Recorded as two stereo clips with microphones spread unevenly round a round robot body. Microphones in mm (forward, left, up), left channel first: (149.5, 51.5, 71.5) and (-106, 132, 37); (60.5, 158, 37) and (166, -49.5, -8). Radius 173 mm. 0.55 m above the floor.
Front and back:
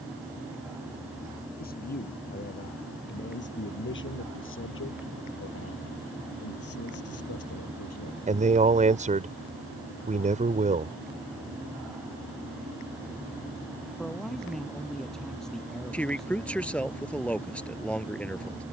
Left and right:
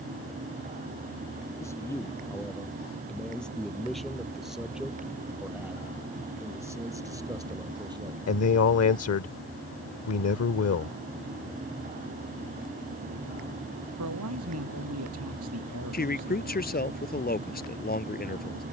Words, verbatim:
This view, however, demands the admission of the subject or act in the sense discussed in our first letter. And they all answered, "We never will." For a wise man only attacks the error. She recruits herself with a locust at longer intervals.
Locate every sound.
1.6 s a man speaking: 40° left; by 8.2 s 10° left
8.3 s a man speaking: 100° left
14.0 s a man speaking: 105° right
15.9 s a man speaking: 70° left